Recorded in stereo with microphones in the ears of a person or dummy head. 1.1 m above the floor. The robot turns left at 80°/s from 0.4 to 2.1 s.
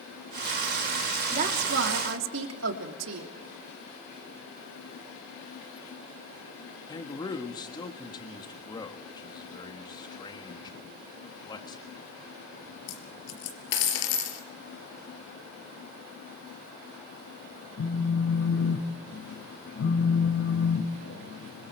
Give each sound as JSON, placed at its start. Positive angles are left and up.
{"t": 1.3, "sound": "a woman speaking", "azimuth_deg": -35, "distance_m": 2.5}
{"t": 6.9, "sound": "a man speaking", "side_deg": 20, "distance_m": 1.6}
{"t": 12.9, "sound": "a dropped coin", "side_deg": 65, "distance_m": 3.5}
{"t": 17.8, "sound": "a phone buzzing", "side_deg": 65, "distance_m": 1.6}